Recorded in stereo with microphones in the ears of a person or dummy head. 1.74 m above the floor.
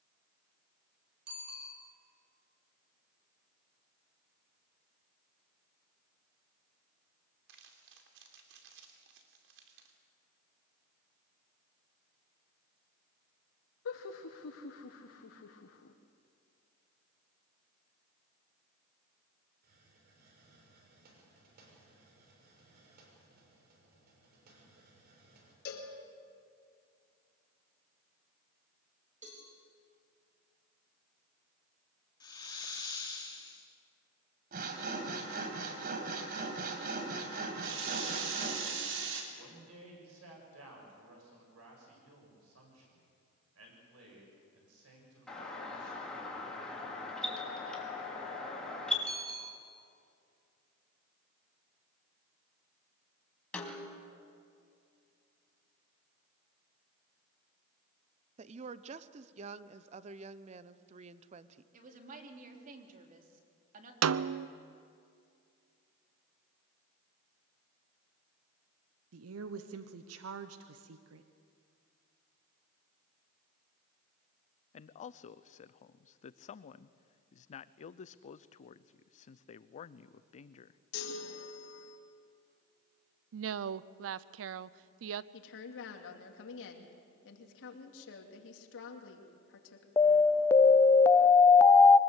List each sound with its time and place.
1.3 s a bicycle bell: 50° right (ahead or behind), 3.5 m
7.5 s crumpling: 65° right (ahead or behind), 2.5 m
13.8 s laughter: 75° left (ahead or behind), 1.3 m
19.6 s a hiss: 60° right (ahead or behind), 6 m
25.6 s a cowbell: 60° left (ahead or behind), 4.5 m
29.2 s a cowbell: 35° right (ahead or behind), 3.5 m
32.2 s a hiss: 25° left (ahead or behind), 2 m
34.5 s sawing: 50° right (ahead or behind), 3 m
37.6 s a running tap: 75° right (ahead or behind), 3.5 m
39.3 s a man speaking: 80° right, 7.5 m
45.3 s a doorbell: 5° left (ahead or behind), 5 m
49.1 s a bicycle bell: 55° right (ahead or behind), 8 m
53.5 s a snare drum: 10° left (ahead or behind), 3.5 m
58.4 s a woman speaking: 40° right (ahead or behind), 0.9 m
61.7 s a woman speaking: 50° right (ahead or behind), 3 m
64.0 s a snare drum: 85° right, 0.6 m
69.1 s a woman speaking: 85° right, 1.0 m
74.7 s a man speaking: 40° left (ahead or behind), 0.5 m
80.9 s a chime: 60° left (ahead or behind), 2.0 m
83.3 s a woman speaking: 75° right (ahead or behind), 0.6 m
85.3 s a woman speaking: 75° left (ahead or behind), 2.5 m
90.0 s an alarm: 10° left (ahead or behind), 0.5 m